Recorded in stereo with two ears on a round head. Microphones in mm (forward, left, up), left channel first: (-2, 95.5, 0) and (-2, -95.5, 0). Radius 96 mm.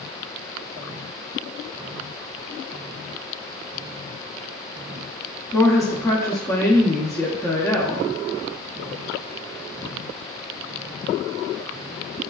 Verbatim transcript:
Nor has the practice by any means yet died out.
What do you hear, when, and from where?
5.5 s a woman speaking: 15° left (ahead or behind), 0.5 m